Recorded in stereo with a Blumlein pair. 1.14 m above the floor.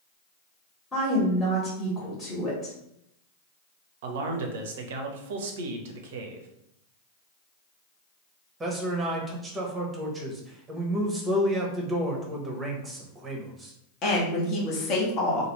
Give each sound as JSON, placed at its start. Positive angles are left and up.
{"t": 0.9, "sound": "a woman speaking", "azimuth_deg": 20, "distance_m": 1.5}
{"t": 4.0, "sound": "a man speaking", "azimuth_deg": -55, "distance_m": 0.6}
{"t": 8.6, "sound": "a man speaking", "azimuth_deg": -15, "distance_m": 1.0}
{"t": 14.0, "sound": "a woman speaking", "azimuth_deg": 30, "distance_m": 1.2}